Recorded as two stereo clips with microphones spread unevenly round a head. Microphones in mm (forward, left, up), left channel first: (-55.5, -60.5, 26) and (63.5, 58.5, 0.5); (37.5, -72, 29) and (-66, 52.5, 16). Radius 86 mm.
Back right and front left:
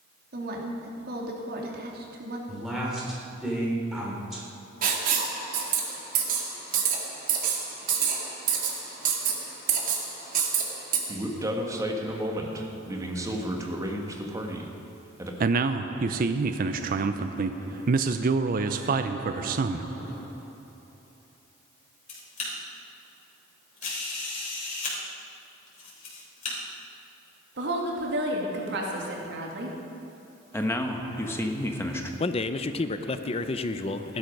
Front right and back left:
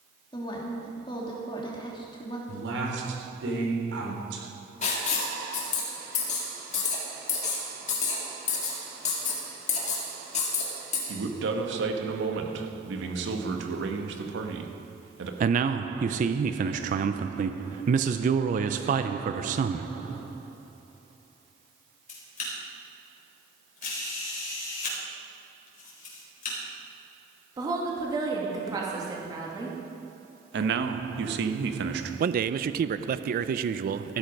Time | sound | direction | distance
0.3 | a woman speaking | 15° left | 2.5 m
2.5 | a man speaking | 135° left | 3.5 m
4.8 | writing | straight ahead | 2 m
11.1 | a man speaking | 115° left | 1.8 m
15.4 | a man speaking | 85° left | 0.5 m
22.1 | a camera shutter | 85° right | 4 m
27.6 | a woman speaking | 60° left | 2.5 m
30.5 | a man speaking | 150° left | 1.2 m
32.2 | a man speaking | 165° left | 0.6 m